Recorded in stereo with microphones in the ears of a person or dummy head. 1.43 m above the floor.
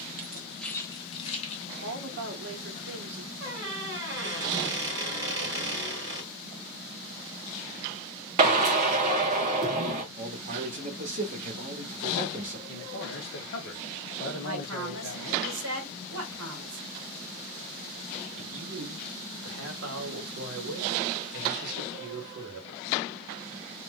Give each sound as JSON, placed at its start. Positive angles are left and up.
{"t": 0.2, "sound": "keys jangling", "side_deg": -30, "distance_m": 0.5}
{"t": 1.8, "sound": "a woman speaking", "side_deg": -70, "distance_m": 0.9}
{"t": 3.4, "sound": "a squeak", "side_deg": -20, "distance_m": 1.2}
{"t": 8.4, "sound": "a drill", "side_deg": -30, "distance_m": 0.7}
{"t": 10.2, "sound": "a man speaking", "side_deg": -40, "distance_m": 0.9}
{"t": 12.7, "sound": "a man speaking", "side_deg": 60, "distance_m": 0.9}
{"t": 14.4, "sound": "a woman speaking", "side_deg": -80, "distance_m": 1.1}
{"t": 18.4, "sound": "a man speaking", "side_deg": -75, "distance_m": 1.1}